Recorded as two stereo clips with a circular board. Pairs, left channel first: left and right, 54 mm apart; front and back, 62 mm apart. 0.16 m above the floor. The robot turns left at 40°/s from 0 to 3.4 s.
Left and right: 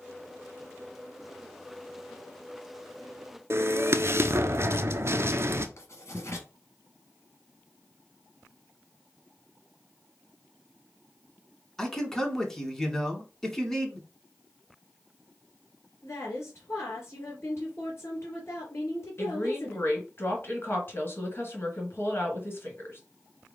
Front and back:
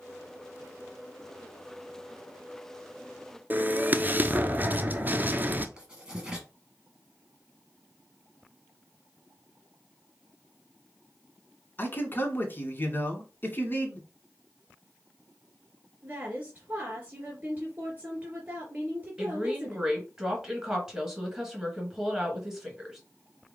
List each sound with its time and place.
3.5 s an explosion: 120° right, 0.6 m
5.8 s writing: 110° left, 2 m
11.8 s a man speaking: 10° left, 1.3 m
16.0 s a woman speaking: 120° left, 3 m
19.2 s a woman speaking: 105° left, 2 m